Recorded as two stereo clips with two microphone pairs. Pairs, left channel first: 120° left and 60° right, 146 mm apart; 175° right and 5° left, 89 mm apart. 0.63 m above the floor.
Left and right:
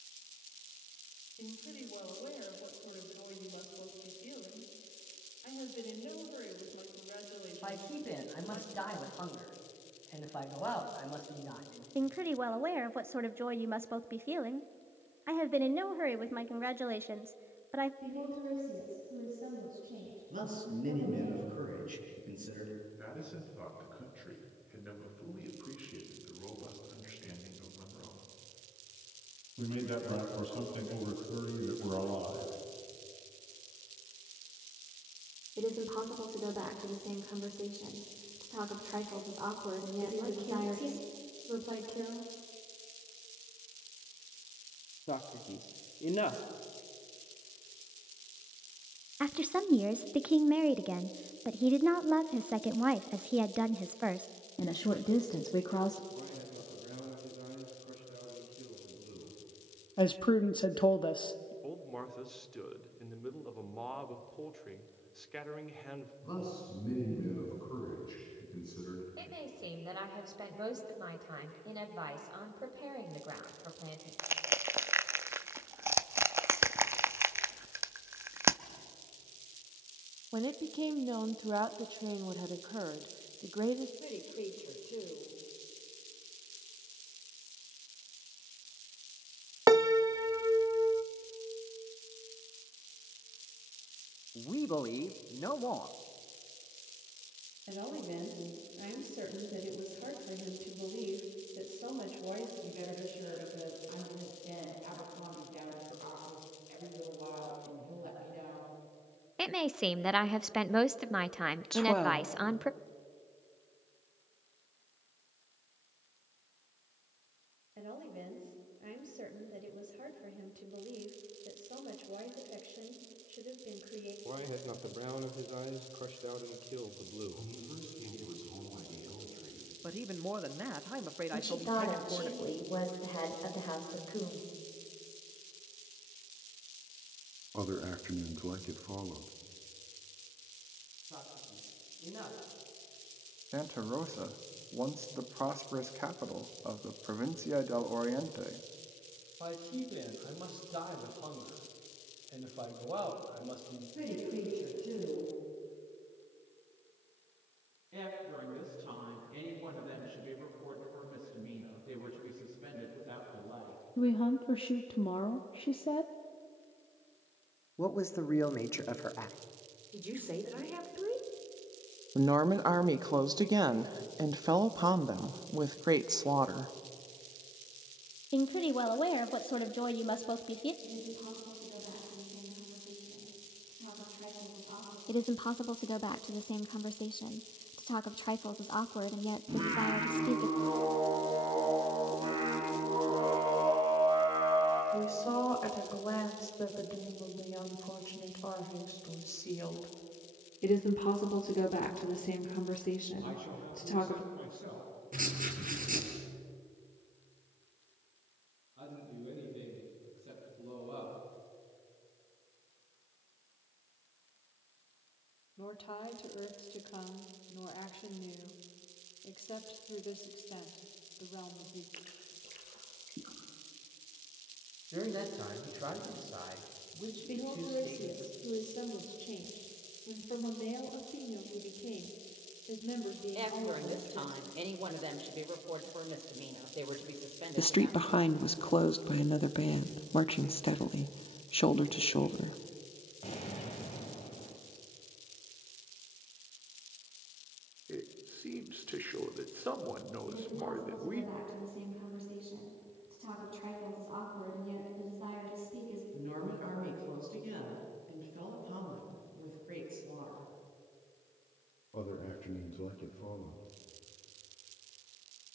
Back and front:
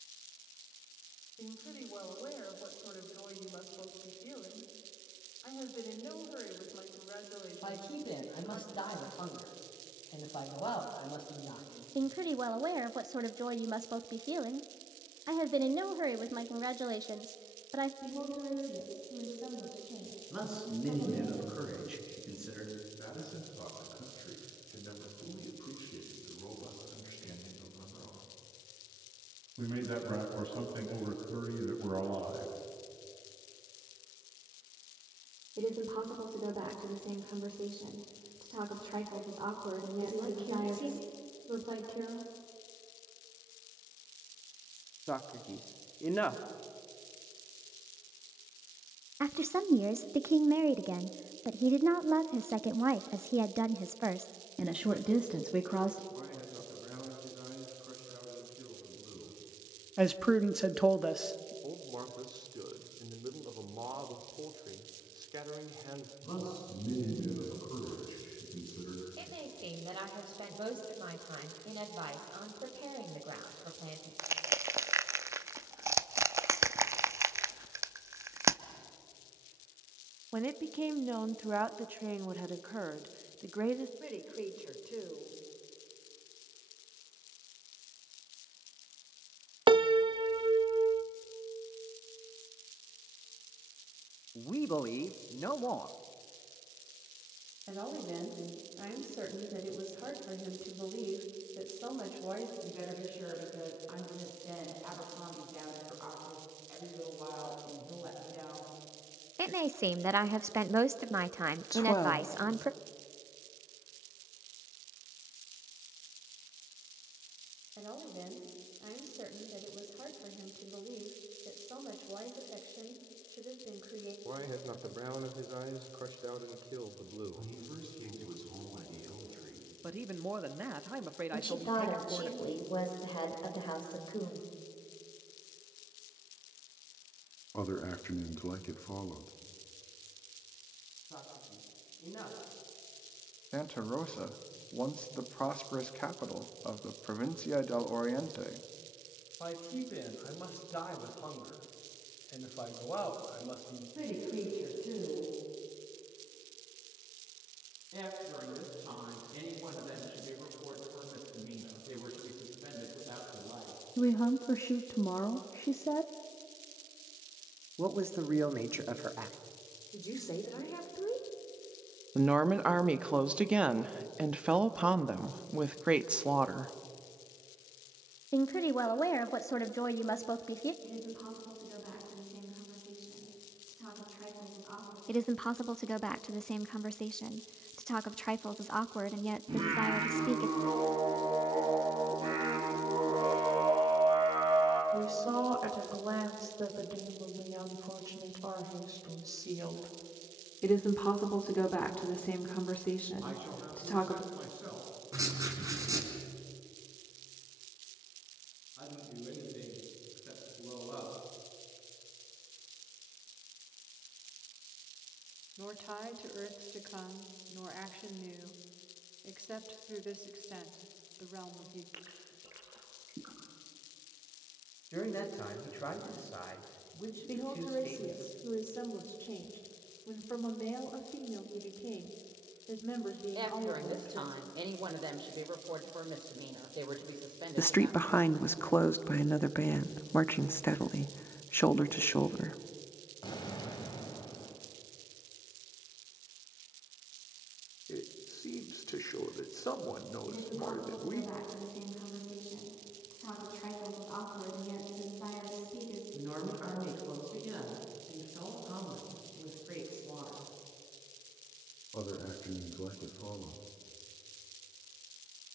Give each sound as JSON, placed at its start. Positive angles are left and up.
{"t": 1.4, "sound": "a woman speaking", "azimuth_deg": 135, "distance_m": 3.5}
{"t": 7.6, "sound": "a man speaking", "azimuth_deg": -160, "distance_m": 3.5}
{"t": 11.9, "sound": "a woman speaking", "azimuth_deg": 5, "distance_m": 0.8}
{"t": 18.0, "sound": "a woman speaking", "azimuth_deg": -70, "distance_m": 5.0}
{"t": 20.3, "sound": "a man speaking", "azimuth_deg": -75, "distance_m": 7.5}
{"t": 23.0, "sound": "a man speaking", "azimuth_deg": -140, "distance_m": 8.0}
{"t": 29.6, "sound": "a man speaking", "azimuth_deg": -20, "distance_m": 4.5}
{"t": 35.6, "sound": "a woman speaking", "azimuth_deg": 5, "distance_m": 2.0}
{"t": 40.0, "sound": "a woman speaking", "azimuth_deg": -5, "distance_m": 2.5}
{"t": 45.1, "sound": "a man speaking", "azimuth_deg": 115, "distance_m": 1.0}
{"t": 49.2, "sound": "a woman speaking", "azimuth_deg": 5, "distance_m": 0.7}
{"t": 54.6, "sound": "a woman speaking", "azimuth_deg": 75, "distance_m": 1.1}
{"t": 56.1, "sound": "a man speaking", "azimuth_deg": -50, "distance_m": 8.5}
{"t": 60.0, "sound": "a man speaking", "azimuth_deg": 85, "distance_m": 0.7}
{"t": 61.6, "sound": "a man speaking", "azimuth_deg": 30, "distance_m": 1.8}
{"t": 66.2, "sound": "a man speaking", "azimuth_deg": -175, "distance_m": 7.0}
{"t": 69.2, "sound": "a woman speaking", "azimuth_deg": 0, "distance_m": 3.5}
{"t": 74.2, "sound": "crushing", "azimuth_deg": -10, "distance_m": 0.5}
{"t": 80.3, "sound": "a woman speaking", "azimuth_deg": -45, "distance_m": 0.8}
{"t": 84.0, "sound": "a woman speaking", "azimuth_deg": 85, "distance_m": 3.0}
{"t": 89.7, "sound": "a piano", "azimuth_deg": 0, "distance_m": 0.6}
{"t": 94.3, "sound": "a man speaking", "azimuth_deg": 170, "distance_m": 0.7}
{"t": 97.7, "sound": "a woman speaking", "azimuth_deg": -55, "distance_m": 4.0}
{"t": 102.6, "sound": "a woman speaking", "azimuth_deg": -60, "distance_m": 7.0}
{"t": 109.4, "sound": "a woman speaking", "azimuth_deg": 15, "distance_m": 0.6}
{"t": 111.7, "sound": "a woman speaking", "azimuth_deg": -150, "distance_m": 1.0}
{"t": 117.8, "sound": "a woman speaking", "azimuth_deg": -40, "distance_m": 3.0}
{"t": 124.2, "sound": "a man speaking", "azimuth_deg": -20, "distance_m": 1.7}
{"t": 127.3, "sound": "a man speaking", "azimuth_deg": -10, "distance_m": 6.5}
{"t": 129.8, "sound": "a man speaking", "azimuth_deg": -15, "distance_m": 0.8}
{"t": 131.3, "sound": "a woman speaking", "azimuth_deg": 180, "distance_m": 3.5}
{"t": 137.5, "sound": "a man speaking", "azimuth_deg": -120, "distance_m": 1.0}
{"t": 141.1, "sound": "a man speaking", "azimuth_deg": -125, "distance_m": 6.0}
{"t": 143.5, "sound": "a man speaking", "azimuth_deg": -110, "distance_m": 1.0}
{"t": 149.4, "sound": "a man speaking", "azimuth_deg": -110, "distance_m": 3.5}
{"t": 153.9, "sound": "a woman speaking", "azimuth_deg": -60, "distance_m": 6.0}
{"t": 157.9, "sound": "a woman speaking", "azimuth_deg": -30, "distance_m": 6.0}
{"t": 164.0, "sound": "a woman speaking", "azimuth_deg": 150, "distance_m": 1.0}
{"t": 167.8, "sound": "a man speaking", "azimuth_deg": 50, "distance_m": 1.2}
{"t": 169.9, "sound": "a woman speaking", "azimuth_deg": -135, "distance_m": 2.5}
{"t": 172.2, "sound": "a woman speaking", "azimuth_deg": -60, "distance_m": 0.7}
{"t": 178.3, "sound": "a woman speaking", "azimuth_deg": 155, "distance_m": 1.1}
{"t": 180.8, "sound": "a woman speaking", "azimuth_deg": -80, "distance_m": 9.5}
{"t": 185.1, "sound": "a woman speaking", "azimuth_deg": 110, "distance_m": 0.6}
{"t": 189.5, "sound": "singing", "azimuth_deg": -10, "distance_m": 5.5}
{"t": 194.9, "sound": "a woman speaking", "azimuth_deg": 50, "distance_m": 3.0}
{"t": 200.6, "sound": "a woman speaking", "azimuth_deg": 115, "distance_m": 1.4}
{"t": 203.2, "sound": "a man speaking", "azimuth_deg": -60, "distance_m": 7.0}
{"t": 205.1, "sound": "writing", "azimuth_deg": -45, "distance_m": 3.0}
{"t": 208.8, "sound": "a man speaking", "azimuth_deg": -100, "distance_m": 10.0}
{"t": 215.6, "sound": "a woman speaking", "azimuth_deg": 75, "distance_m": 1.9}
{"t": 221.9, "sound": "a gasp", "azimuth_deg": -50, "distance_m": 4.0}
{"t": 224.9, "sound": "a man speaking", "azimuth_deg": -115, "distance_m": 3.5}
{"t": 227.3, "sound": "a woman speaking", "azimuth_deg": 125, "distance_m": 2.0}
{"t": 233.3, "sound": "a woman speaking", "azimuth_deg": -15, "distance_m": 2.0}
{"t": 237.6, "sound": "a woman speaking", "azimuth_deg": 135, "distance_m": 0.7}
{"t": 243.2, "sound": "an explosion", "azimuth_deg": 160, "distance_m": 3.0}
{"t": 247.9, "sound": "a man speaking", "azimuth_deg": -135, "distance_m": 1.6}
{"t": 250.3, "sound": "a woman speaking", "azimuth_deg": -105, "distance_m": 7.5}
{"t": 256.1, "sound": "a woman speaking", "azimuth_deg": -60, "distance_m": 8.5}
{"t": 261.9, "sound": "a man speaking", "azimuth_deg": 150, "distance_m": 1.8}